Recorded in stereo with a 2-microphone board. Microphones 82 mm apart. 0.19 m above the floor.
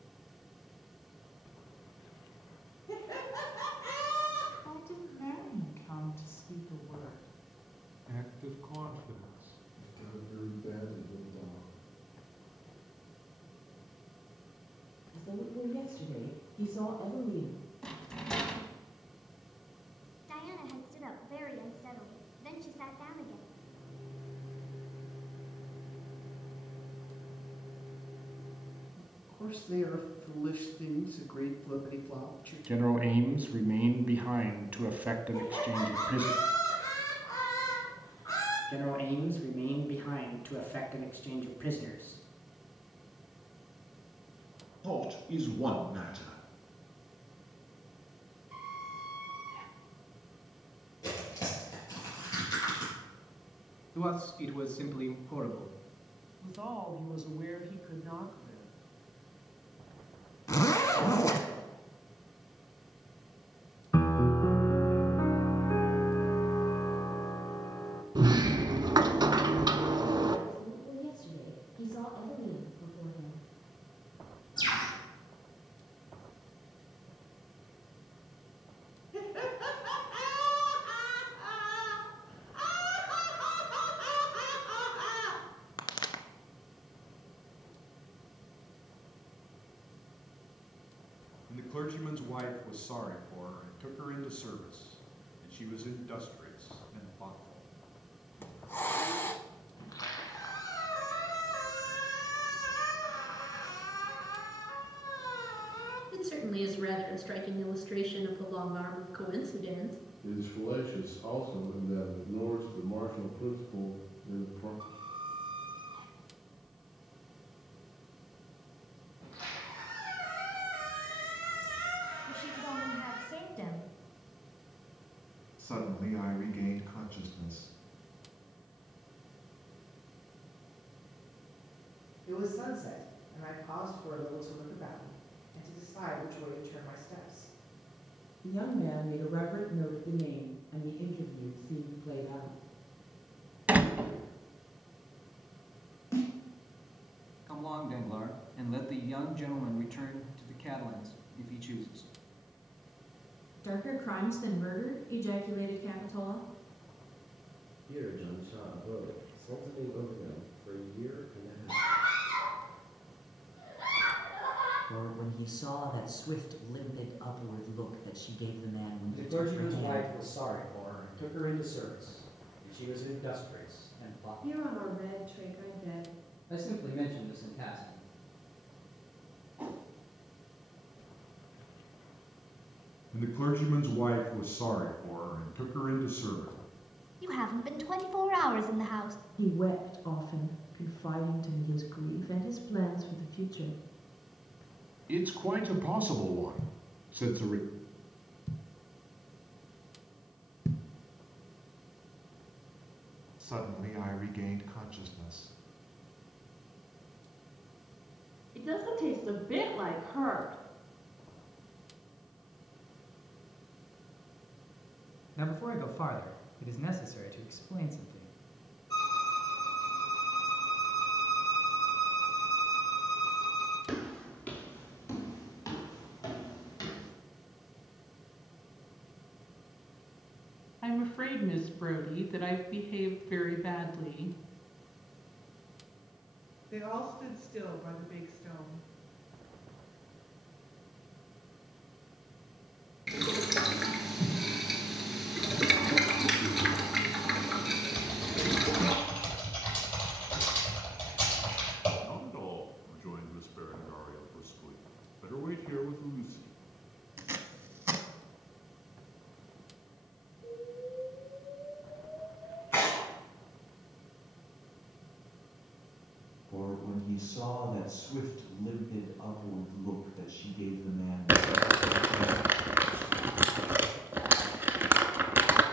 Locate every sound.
2.9 s laughter: 55° left (ahead or behind), 2.5 m; by 4.5 s 30° left (ahead or behind), 3 m
4.7 s a woman speaking: 30° left (ahead or behind), 1.7 m
8.1 s a man speaking: 20° right (ahead or behind), 1.1 m
9.8 s a man speaking: 55° left (ahead or behind), 3.5 m
15.1 s a woman speaking: 40° left (ahead or behind), 4.5 m
17.8 s a rattle: 10° left (ahead or behind), 1.3 m
20.3 s a woman speaking: 5° left (ahead or behind), 1.3 m
23.5 s a microwave: 55° left (ahead or behind), 5 m
29.0 s a man speaking: 20° left (ahead or behind), 2 m
32.7 s a man speaking: 20° right (ahead or behind), 1.0 m
35.3 s laughter: 45° left (ahead or behind), 1.8 m
38.7 s a man speaking: 25° left (ahead or behind), 2.5 m
44.8 s a man speaking: 10° right (ahead or behind), 2.0 m
48.5 s a squeak: 15° right (ahead or behind), 2 m
51.0 s tearing paper: 45° left (ahead or behind), 5 m
54.0 s a man speaking: 15° left (ahead or behind), 1.6 m
56.4 s a woman speaking: 10° right (ahead or behind), 1.1 m
60.5 s a zipper: 40° left (ahead or behind), 0.8 m
63.9 s a piano: 35° left (ahead or behind), 0.8 m
68.2 s a sliding door: 60° right (ahead or behind), 0.7 m
70.5 s a woman speaking: 60° left (ahead or behind), 3 m
74.6 s a bird: 65° left (ahead or behind), 4.5 m
79.1 s laughter: 10° left (ahead or behind), 2 m
85.8 s a pop: 60° left (ahead or behind), 0.5 m
91.5 s a man speaking: 15° left (ahead or behind), 1.7 m
98.3 s a hiss: 25° left (ahead or behind), 0.7 m
99.8 s a squeak: 50° left (ahead or behind), 1.5 m
106.1 s a woman speaking: 5° left (ahead or behind), 2.5 m
110.2 s a man speaking: 30° left (ahead or behind), 4.5 m
114.8 s a squeak: 85° right, 0.8 m
119.2 s a squeak: 15° left (ahead or behind), 3.5 m
122.3 s a woman speaking: 15° left (ahead or behind), 1.6 m
125.6 s a man speaking: 20° left (ahead or behind), 1.9 m
132.3 s a man speaking: 35° left (ahead or behind), 4 m
138.4 s a woman speaking: 40° left (ahead or behind), 1.8 m
143.7 s a door slam: 20° right (ahead or behind), 0.7 m
146.1 s a snare drum: 35° left (ahead or behind), 2.5 m
147.5 s a man speaking: 5° left (ahead or behind), 1.4 m
153.6 s a woman speaking: 35° left (ahead or behind), 2.5 m
157.9 s a man speaking: 30° right (ahead or behind), 2 m
161.7 s a scream: 70° left (ahead or behind), 5.5 m
164.9 s a man speaking: 55° left (ahead or behind), 2.0 m
169.1 s a man speaking: 65° left (ahead or behind), 3.5 m
174.4 s a woman speaking: 20° right (ahead or behind), 2 m
176.5 s a man speaking: 20° left (ahead or behind), 3 m
179.6 s a whoosh: 25° right (ahead or behind), 1.0 m
183.1 s a man speaking: 30° left (ahead or behind), 1.4 m
187.2 s a woman speaking: 5° right (ahead or behind), 1.1 m
189.4 s a woman speaking: 55° left (ahead or behind), 1.9 m
195.1 s a man speaking: 20° right (ahead or behind), 1.1 m
196.6 s a thud: 40° left (ahead or behind), 0.8 m
203.4 s a man speaking: 15° right (ahead or behind), 1.5 m
208.6 s a woman speaking: 10° right (ahead or behind), 1.3 m
215.4 s a man speaking: 35° left (ahead or behind), 1.4 m
218.9 s a violin: 50° left (ahead or behind), 2.5 m
223.9 s footsteps: centre (ahead or behind), 1.8 m; by 227.1 s 55° left (ahead or behind), 4.5 m
230.8 s a woman speaking: 15° left (ahead or behind), 1.4 m
236.7 s a woman speaking: 5° left (ahead or behind), 3 m
243.1 s boiling: 5° right (ahead or behind), 1.5 m
247.9 s typing on a keyboard: 25° left (ahead or behind), 5.5 m
252.0 s a man speaking: 30° left (ahead or behind), 1.4 m
257.2 s tape being pulled: 35° right (ahead or behind), 0.8 m
260.4 s an explosion: 35° left (ahead or behind), 5 m
262.7 s tearing paper: 30° left (ahead or behind), 2 m
266.5 s a man speaking: 45° left (ahead or behind), 4.5 m
271.3 s crumpling: 25° right (ahead or behind), 0.7 m